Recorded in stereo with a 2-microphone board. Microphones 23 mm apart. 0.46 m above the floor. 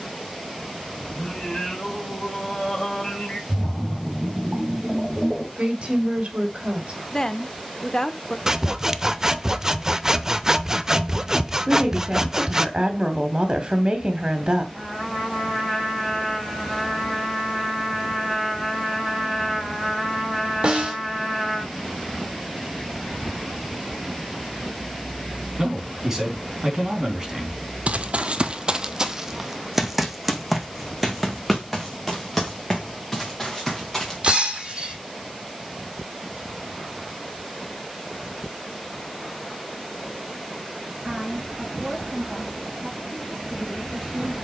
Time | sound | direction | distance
1.1 | singing | 35° left (ahead or behind) | 3.5 m
3.5 | a splash | 5° left (ahead or behind) | 3 m
5.6 | a woman speaking | 50° right (ahead or behind) | 2.5 m
7.1 | a woman speaking | 30° left (ahead or behind) | 0.8 m
8.5 | sawing | 20° right (ahead or behind) | 0.6 m
11.7 | a woman speaking | 35° right (ahead or behind) | 1.3 m
14.7 | a trumpet | 10° right (ahead or behind) | 6.5 m
20.6 | a snare drum | 40° right (ahead or behind) | 2.5 m
25.6 | a man speaking | 20° right (ahead or behind) | 4 m
27.9 | running footsteps | 60° right (ahead or behind) | 0.8 m
34.2 | breaking glass | 40° right (ahead or behind) | 3.5 m
41.0 | a woman speaking | 20° right (ahead or behind) | 6 m